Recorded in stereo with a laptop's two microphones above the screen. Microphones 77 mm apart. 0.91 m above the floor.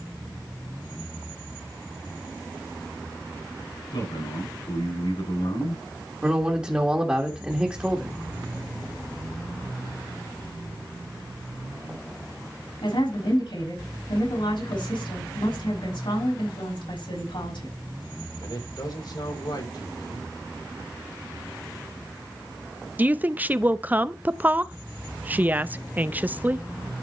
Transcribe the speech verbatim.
Should we leave it alone? Bruno wanted to know all about it, and Higgs told him. As has been indicated, the mythological system must have been strongly influenced by city politics. And it doesn't sound right to me. Do you think she will come, Papa? She asked anxiously.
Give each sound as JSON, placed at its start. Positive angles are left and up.
{"t": 3.9, "sound": "a man speaking", "side_deg": 65, "distance_m": 7.5}
{"t": 6.2, "sound": "a man speaking", "side_deg": -15, "distance_m": 1.4}
{"t": 12.8, "sound": "a woman speaking", "side_deg": 80, "distance_m": 6.0}
{"t": 18.4, "sound": "a man speaking", "side_deg": 60, "distance_m": 4.5}
{"t": 23.0, "sound": "a woman speaking", "side_deg": -20, "distance_m": 0.6}